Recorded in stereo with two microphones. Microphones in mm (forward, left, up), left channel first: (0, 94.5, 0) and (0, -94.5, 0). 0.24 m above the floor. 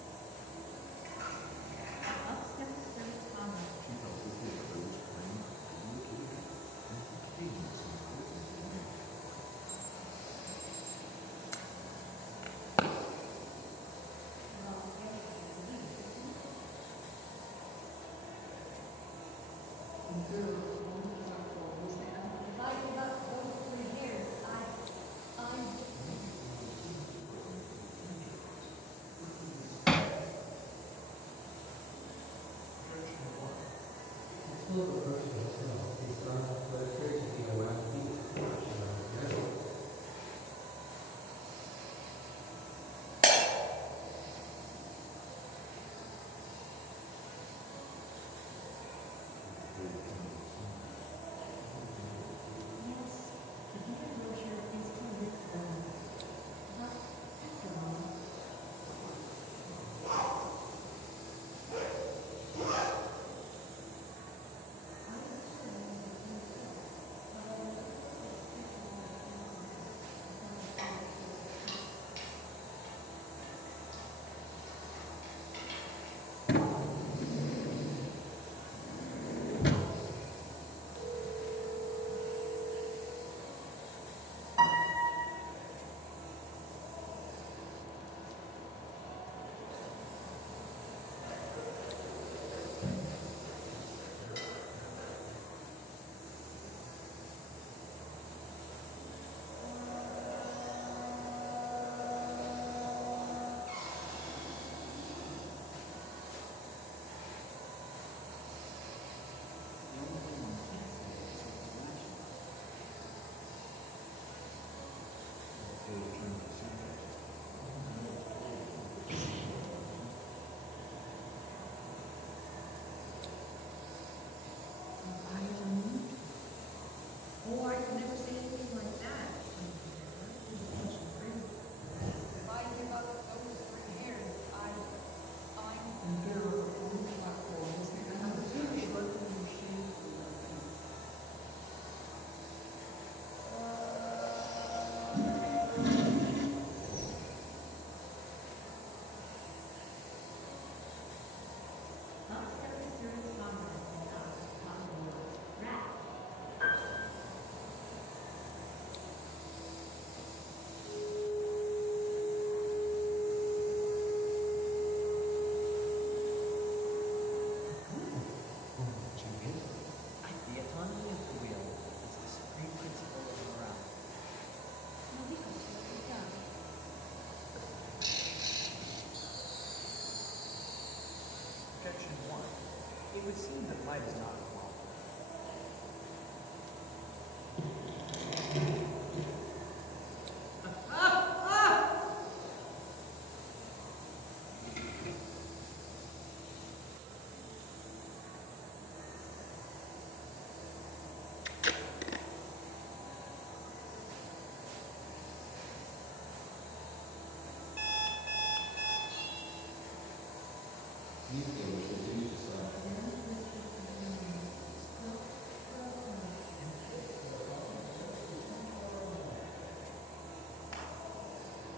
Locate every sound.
0.9 s a dropped coin: 70° right (ahead or behind), 2.5 m
2.2 s a woman speaking: 45° right (ahead or behind), 1.6 m
3.8 s a man speaking: 15° left (ahead or behind), 1.0 m
9.7 s an alarm: 15° left (ahead or behind), 0.6 m
14.5 s a woman speaking: 70° right (ahead or behind), 3.5 m
20.1 s a woman speaking: 60° right (ahead or behind), 2.5 m
22.5 s a woman speaking: 25° right (ahead or behind), 1.4 m
25.9 s a man speaking: 10° right (ahead or behind), 1.6 m
29.9 s hammering: 5° left (ahead or behind), 0.5 m
32.8 s a man speaking: 20° left (ahead or behind), 2.5 m
34.5 s a man speaking: 40° right (ahead or behind), 2 m
38.4 s knocking: 60° left (ahead or behind), 1.9 m
43.2 s breaking glass: 45° right (ahead or behind), 1.3 m
49.4 s a man speaking: 45° right (ahead or behind), 4 m
52.8 s a woman speaking: 55° right (ahead or behind), 2.5 m
58.9 s a zipper: 35° right (ahead or behind), 4 m
65.1 s a woman speaking: 45° right (ahead or behind), 1.7 m
70.8 s keys jangling: 75° right (ahead or behind), 4 m
76.5 s a sliding door: 85° left, 0.9 m
81.0 s a phone ringing: 45° right (ahead or behind), 0.7 m
84.6 s a piano: 20° right (ahead or behind), 1.4 m
91.2 s scissors: 55° right (ahead or behind), 3.5 m
94.3 s dishes clattering: 65° right (ahead or behind), 2 m
99.5 s a blender: 50° right (ahead or behind), 2.5 m
103.7 s a cupboard door: 45° right (ahead or behind), 3.5 m
109.9 s a man speaking: 30° left (ahead or behind), 1.8 m
115.6 s a man speaking: 55° right (ahead or behind), 2.5 m
119.1 s an explosion: 40° right (ahead or behind), 0.6 m
125.0 s a woman speaking: 5° right (ahead or behind), 1.3 m
127.4 s a woman speaking: centre (ahead or behind), 3 m
130.5 s a zipper: 50° right (ahead or behind), 2.5 m
132.3 s a woman speaking: 25° right (ahead or behind), 1.6 m
136.0 s a woman speaking: 60° right (ahead or behind), 2.5 m
138.2 s a woman speaking: 20° right (ahead or behind), 1.5 m
143.4 s a blender: 20° left (ahead or behind), 0.9 m
145.1 s a toilet flushing: 75° right (ahead or behind), 1.0 m
146.6 s a whoosh: 10° left (ahead or behind), 2.5 m
152.3 s a woman speaking: 70° right (ahead or behind), 4 m
156.6 s a piano: 85° right, 3.5 m
160.8 s a flute: 35° left (ahead or behind), 1.2 m
167.7 s a woman speaking: centre (ahead or behind), 1.1 m
170.4 s a man speaking: 15° right (ahead or behind), 1.0 m
175.1 s a woman speaking: 25° right (ahead or behind), 1.2 m
177.5 s a bird: 20° right (ahead or behind), 0.8 m
179.1 s laughter: 5° left (ahead or behind), 2.5 m
181.7 s a man speaking: 20° left (ahead or behind), 1.1 m
187.6 s dripping: 35° right (ahead or behind), 1.9 m
190.6 s a scream: 10° left (ahead or behind), 3 m
194.5 s a drawer: 60° left (ahead or behind), 0.9 m
201.4 s tape being pulled: 85° left, 0.5 m
207.8 s an alarm clock: 10° right (ahead or behind), 1.1 m
209.1 s a bell: 75° right (ahead or behind), 3 m
211.3 s a man speaking: 35° right (ahead or behind), 2.5 m
212.8 s a woman speaking: 5° left (ahead or behind), 3 m
216.6 s a man speaking: 50° left (ahead or behind), 2.5 m
220.7 s crushing: 10° left (ahead or behind), 2.5 m